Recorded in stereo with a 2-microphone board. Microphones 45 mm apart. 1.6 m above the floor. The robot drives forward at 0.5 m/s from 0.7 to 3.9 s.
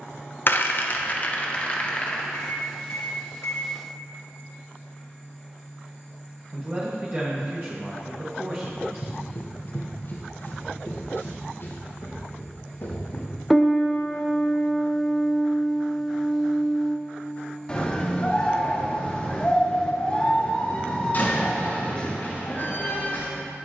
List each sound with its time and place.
0.5 s a rattle: 50° left (ahead or behind), 0.7 m; by 2.2 s 25° left (ahead or behind), 1.3 m
2.3 s a microwave: 65° left (ahead or behind), 1.9 m
6.5 s a man speaking: 40° right (ahead or behind), 1.8 m
8.6 s running footsteps: 40° left (ahead or behind), 2.0 m; by 13.3 s 55° left (ahead or behind), 5 m
13.5 s a piano: 5° left (ahead or behind), 0.7 m
17.7 s a scream: 25° left (ahead or behind), 2.5 m
21.1 s a door slam: 45° left (ahead or behind), 3 m